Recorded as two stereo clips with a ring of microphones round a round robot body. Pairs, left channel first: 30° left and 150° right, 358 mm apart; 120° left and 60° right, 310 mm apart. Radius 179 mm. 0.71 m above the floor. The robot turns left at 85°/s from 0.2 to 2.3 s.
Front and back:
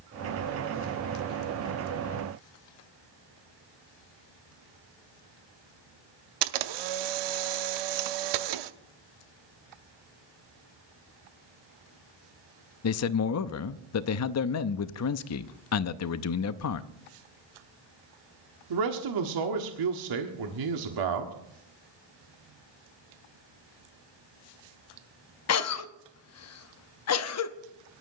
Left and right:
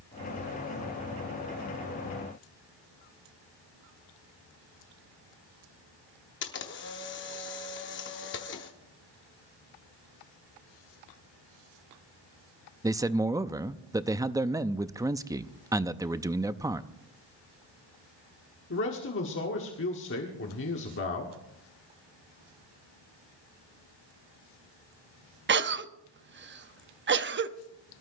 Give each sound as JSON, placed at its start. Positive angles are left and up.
{"t": 6.4, "sound": "a camera shutter", "azimuth_deg": 180, "distance_m": 0.7}
{"t": 12.8, "sound": "a man speaking", "azimuth_deg": 15, "distance_m": 0.6}
{"t": 18.7, "sound": "a man speaking", "azimuth_deg": 180, "distance_m": 1.4}
{"t": 25.5, "sound": "a cough", "azimuth_deg": -10, "distance_m": 1.0}